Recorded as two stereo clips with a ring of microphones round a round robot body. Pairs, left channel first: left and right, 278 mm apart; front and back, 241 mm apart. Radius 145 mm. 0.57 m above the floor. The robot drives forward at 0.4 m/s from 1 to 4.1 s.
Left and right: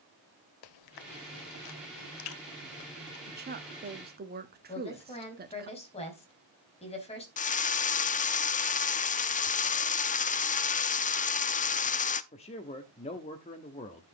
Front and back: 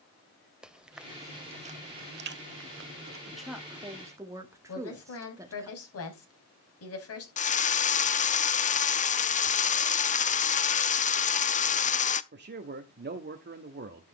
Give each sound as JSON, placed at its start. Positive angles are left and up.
{"t": 0.6, "sound": "chewing", "azimuth_deg": 95, "distance_m": 0.6}
{"t": 3.3, "sound": "a woman speaking", "azimuth_deg": -85, "distance_m": 1.4}
{"t": 4.7, "sound": "a woman speaking", "azimuth_deg": 20, "distance_m": 3.5}
{"t": 7.4, "sound": "a drill", "azimuth_deg": 40, "distance_m": 0.6}
{"t": 12.3, "sound": "a man speaking", "azimuth_deg": 150, "distance_m": 1.1}